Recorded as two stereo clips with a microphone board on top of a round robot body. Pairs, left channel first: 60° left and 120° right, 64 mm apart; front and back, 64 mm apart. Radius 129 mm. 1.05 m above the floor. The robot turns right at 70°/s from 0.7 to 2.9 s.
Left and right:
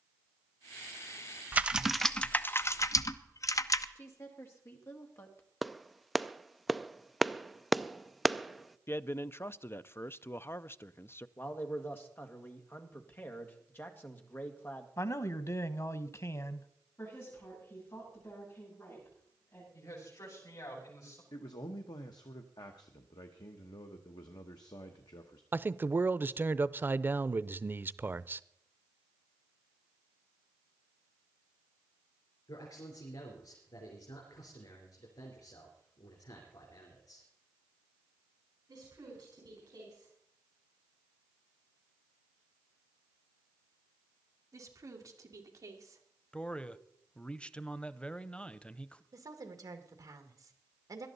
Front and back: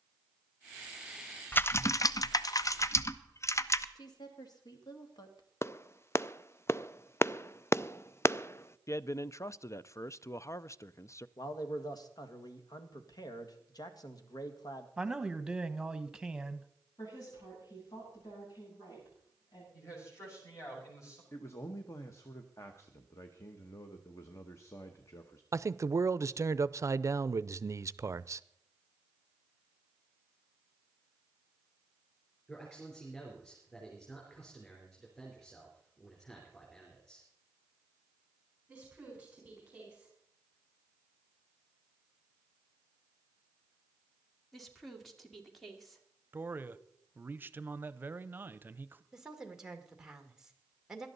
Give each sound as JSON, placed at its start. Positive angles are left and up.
{"t": 1.5, "sound": "typing on a keyboard", "azimuth_deg": -60, "distance_m": 0.7}
{"t": 4.0, "sound": "a woman speaking", "azimuth_deg": 10, "distance_m": 2.0}
{"t": 5.6, "sound": "a clap", "azimuth_deg": -30, "distance_m": 0.5}
{"t": 8.9, "sound": "a man speaking", "azimuth_deg": 20, "distance_m": 0.5}
{"t": 11.4, "sound": "a man speaking", "azimuth_deg": 5, "distance_m": 1.7}
{"t": 15.0, "sound": "a man speaking", "azimuth_deg": 95, "distance_m": 1.1}
{"t": 17.0, "sound": "a woman speaking", "azimuth_deg": 15, "distance_m": 9.5}
{"t": 19.7, "sound": "a man speaking", "azimuth_deg": 40, "distance_m": 6.5}
{"t": 21.3, "sound": "a man speaking", "azimuth_deg": 45, "distance_m": 0.9}
{"t": 25.5, "sound": "a man speaking", "azimuth_deg": -165, "distance_m": 0.6}
{"t": 32.5, "sound": "a man speaking", "azimuth_deg": 75, "distance_m": 3.5}
{"t": 38.7, "sound": "a woman speaking", "azimuth_deg": -110, "distance_m": 4.5}
{"t": 44.5, "sound": "a woman speaking", "azimuth_deg": -90, "distance_m": 2.5}
{"t": 46.3, "sound": "a man speaking", "azimuth_deg": 130, "distance_m": 0.8}
{"t": 49.1, "sound": "a woman speaking", "azimuth_deg": -100, "distance_m": 2.0}